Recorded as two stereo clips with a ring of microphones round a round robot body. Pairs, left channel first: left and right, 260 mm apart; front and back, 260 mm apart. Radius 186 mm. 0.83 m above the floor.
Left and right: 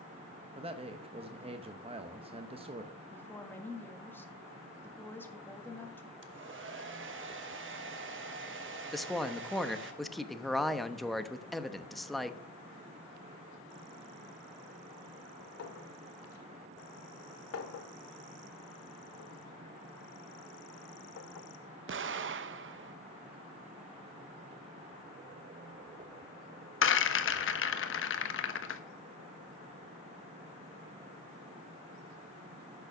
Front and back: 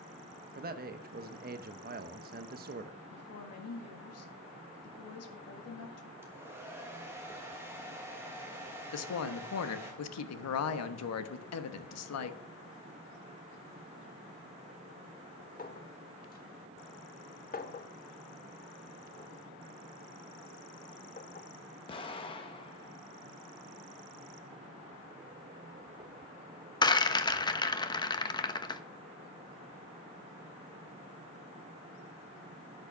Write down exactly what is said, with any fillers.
For that age was an age of violence and disorder. For many years, the boys were old enough to walk. The squaw in the corner was keeping her eye on George with evident dislike.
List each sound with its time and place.
0.6 s a man speaking: 150° right, 0.6 m
3.1 s a woman speaking: 10° left, 1.8 m
6.2 s a hair dryer: 100° right, 1.1 m
8.9 s a woman speaking: straight ahead, 1.1 m
15.6 s a clink: 60° left, 1.4 m
21.9 s an explosion: 65° right, 0.6 m
26.8 s a rattle: 70° left, 1.1 m